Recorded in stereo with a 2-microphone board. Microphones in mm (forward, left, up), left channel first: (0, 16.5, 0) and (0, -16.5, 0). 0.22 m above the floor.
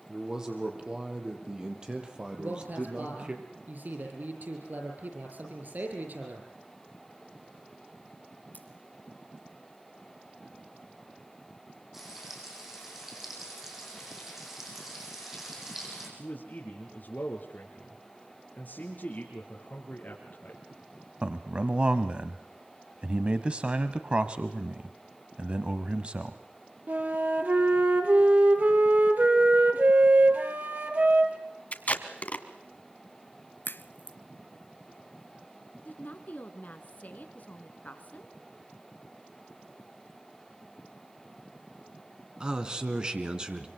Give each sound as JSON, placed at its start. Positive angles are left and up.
{"t": 0.1, "sound": "a man speaking", "side_deg": -20, "distance_m": 6.5}
{"t": 2.4, "sound": "a man speaking", "side_deg": -55, "distance_m": 8.5}
{"t": 8.5, "sound": "scissors", "side_deg": 60, "distance_m": 4.0}
{"t": 11.9, "sound": "frying", "side_deg": -10, "distance_m": 8.0}
{"t": 16.2, "sound": "a man speaking", "side_deg": 60, "distance_m": 4.0}
{"t": 21.2, "sound": "a man speaking", "side_deg": -30, "distance_m": 1.1}
{"t": 26.9, "sound": "a flute", "side_deg": -50, "distance_m": 2.5}
{"t": 31.7, "sound": "tape being pulled", "side_deg": 45, "distance_m": 1.9}
{"t": 33.6, "sound": "a crack", "side_deg": 80, "distance_m": 0.8}
{"t": 35.9, "sound": "a woman speaking", "side_deg": 55, "distance_m": 2.5}
{"t": 42.4, "sound": "a man speaking", "side_deg": -25, "distance_m": 2.5}